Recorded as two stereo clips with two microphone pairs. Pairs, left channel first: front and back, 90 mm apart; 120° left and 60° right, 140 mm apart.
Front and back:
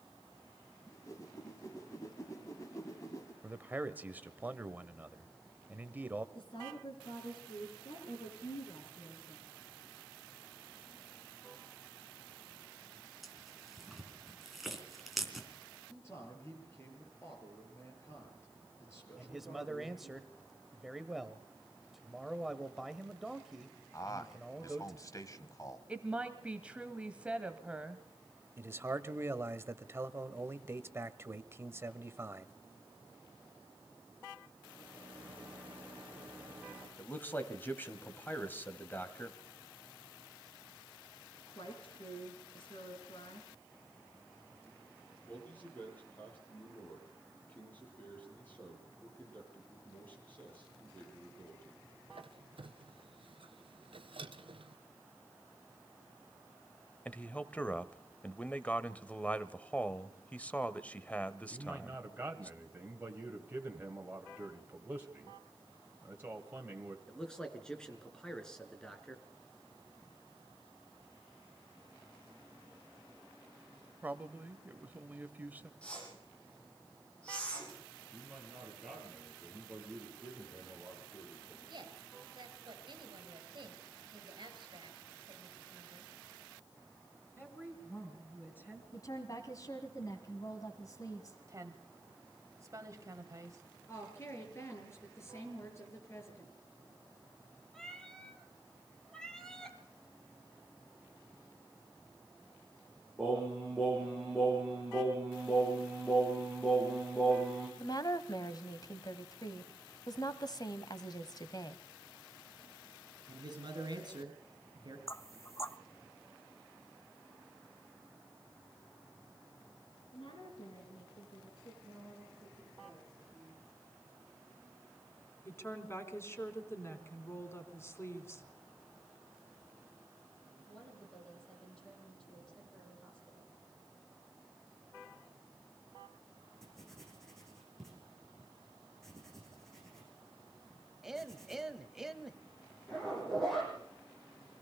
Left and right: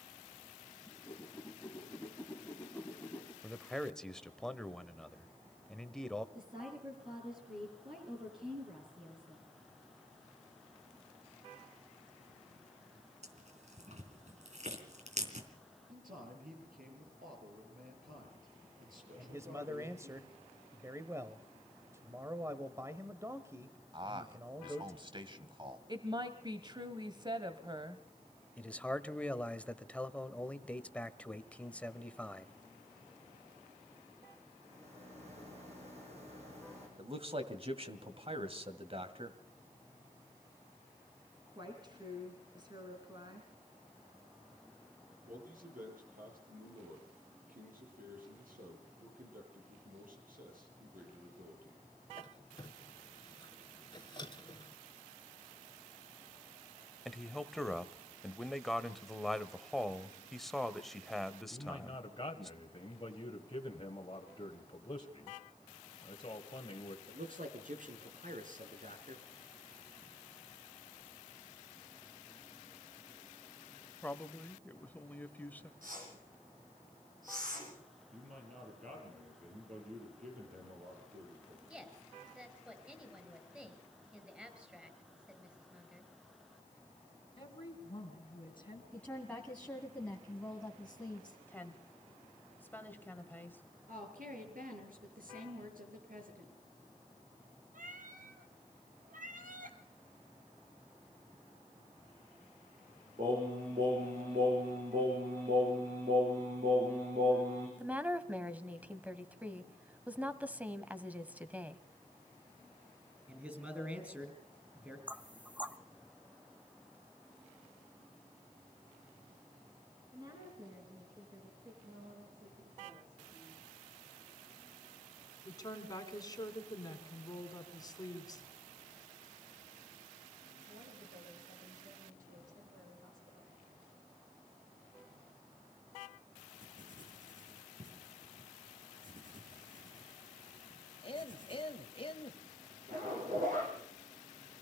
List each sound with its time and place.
0.9 s a whoosh: 45° left, 1.3 m
3.4 s a man speaking: 165° right, 1.0 m
6.3 s a woman speaking: 10° right, 4.5 m
13.2 s tearing paper: 90° right, 3.5 m
15.9 s a man speaking: 60° right, 7.5 m
19.2 s a man speaking: 90° right, 1.1 m
23.9 s a man speaking: 25° right, 1.7 m
25.9 s a woman speaking: 105° right, 1.2 m
28.6 s a man speaking: 175° right, 1.0 m
34.6 s a rattle: 105° right, 8.5 m
37.0 s a man speaking: 55° right, 1.8 m
41.5 s a woman speaking: 5° right, 3 m
45.3 s a man speaking: 70° right, 8.5 m
52.1 s a squeak: 175° left, 1.3 m
57.0 s a man speaking: 35° left, 0.9 m
61.5 s a man speaking: 130° left, 1.8 m
67.1 s a man speaking: 80° right, 3 m
74.0 s a man speaking: 165° left, 0.9 m
75.8 s a whoosh: 75° right, 9.5 m
78.1 s a man speaking: 90° right, 7 m
81.7 s a woman speaking: 145° right, 4.5 m
87.4 s a woman speaking: 65° left, 3.5 m
88.9 s a woman speaking: 40° left, 1.9 m
91.5 s a woman speaking: 175° right, 1.6 m
93.9 s a woman speaking: 55° right, 5.5 m
97.7 s a cat meowing: 80° right, 1.9 m
103.2 s singing: 90° right, 7.5 m
107.8 s a woman speaking: 15° left, 1.4 m
113.3 s a man speaking: 140° right, 5.5 m
115.1 s knocking: 10° left, 0.8 m
120.1 s a woman speaking: straight ahead, 4.5 m
121.8 s a woman speaking: 85° right, 8.5 m
125.5 s a woman speaking: 60° left, 3.5 m
130.7 s a woman speaking: 80° right, 10 m
136.6 s writing: 85° right, 5.5 m
141.0 s a man speaking: 95° left, 1.4 m
142.9 s a zipper: 85° right, 8.5 m